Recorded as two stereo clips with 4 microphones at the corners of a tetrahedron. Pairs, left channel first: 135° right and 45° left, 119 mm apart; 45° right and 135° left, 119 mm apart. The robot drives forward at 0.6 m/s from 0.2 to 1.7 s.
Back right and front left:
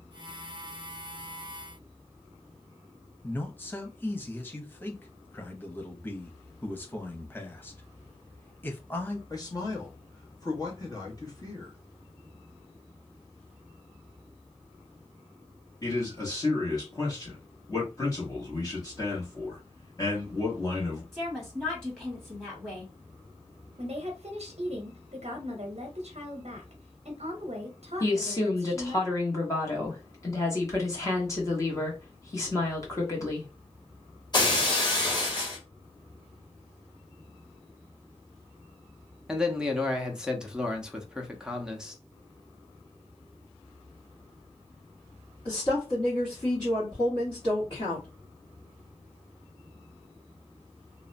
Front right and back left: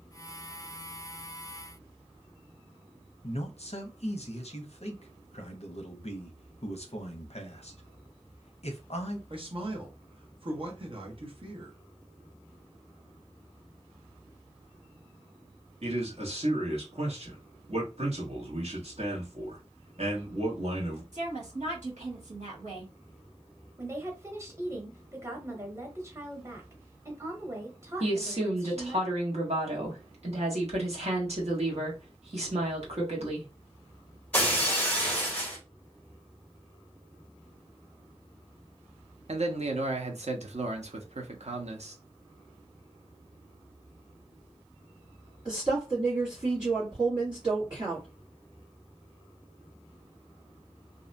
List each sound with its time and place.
3.2 s a man speaking: 65° right, 0.6 m
9.3 s a man speaking: 170° left, 1.0 m
15.8 s a man speaking: 165° left, 1.1 m
21.1 s a woman speaking: 135° left, 1.4 m
23.8 s a woman speaking: 70° left, 0.7 m
28.0 s a woman speaking: 160° left, 1.1 m
34.3 s breaking glass: 120° right, 1.3 m
39.3 s a man speaking: 130° left, 0.6 m
45.5 s a woman speaking: straight behind, 1.3 m